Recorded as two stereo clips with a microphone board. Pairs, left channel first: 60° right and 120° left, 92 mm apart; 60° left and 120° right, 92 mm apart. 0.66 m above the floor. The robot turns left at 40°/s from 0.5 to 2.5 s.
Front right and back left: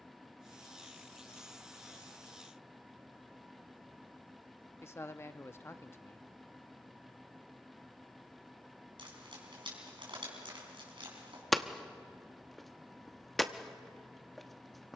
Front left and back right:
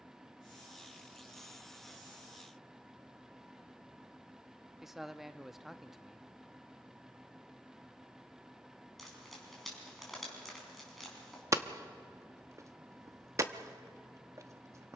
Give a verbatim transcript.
He saw the man who was talking to me.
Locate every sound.
4.8 s a man speaking: 35° right, 0.7 m
9.0 s frying: 145° left, 4.5 m
11.5 s hammering: 145° right, 0.8 m